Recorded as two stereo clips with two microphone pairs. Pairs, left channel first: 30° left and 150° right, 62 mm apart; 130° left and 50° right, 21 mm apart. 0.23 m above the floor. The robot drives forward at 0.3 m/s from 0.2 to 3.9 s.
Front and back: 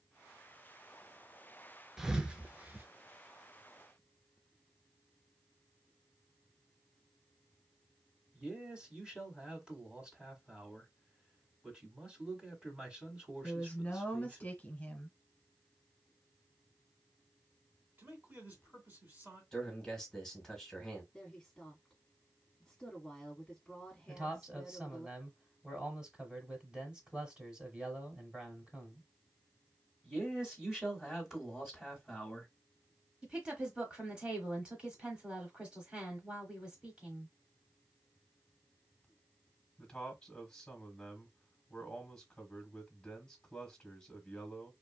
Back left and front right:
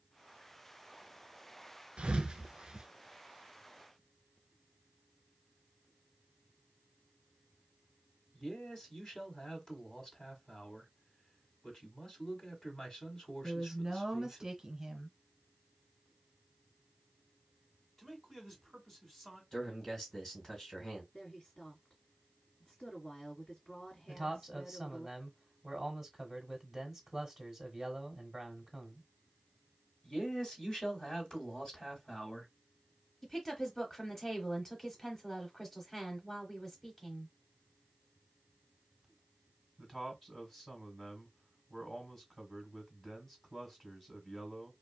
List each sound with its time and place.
2.0 s a thud: 70° right, 0.6 m; by 2.9 s 100° right, 0.6 m
8.3 s a man speaking: 145° left, 1.2 m
13.4 s a woman speaking: 10° right, 1.1 m
18.0 s a man speaking: 170° right, 1.9 m
19.5 s a man speaking: 105° left, 1.5 m
21.1 s a woman speaking: 110° left, 1.5 m
24.1 s a man speaking: 135° right, 1.0 m
30.0 s a man speaking: 135° left, 1.6 m
33.2 s a woman speaking: straight behind, 1.0 m
39.8 s a man speaking: 95° left, 1.2 m